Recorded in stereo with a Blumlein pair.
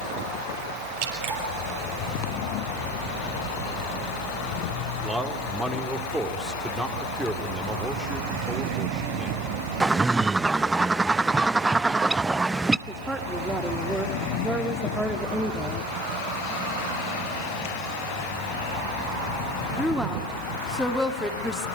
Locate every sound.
1.0 s dripping: 50° right, 4.5 m
5.0 s a man speaking: 5° right, 2.5 m
9.8 s a bird: 10° right, 0.6 m
12.9 s a woman speaking: 10° right, 2 m
19.8 s a woman speaking: straight ahead, 2.5 m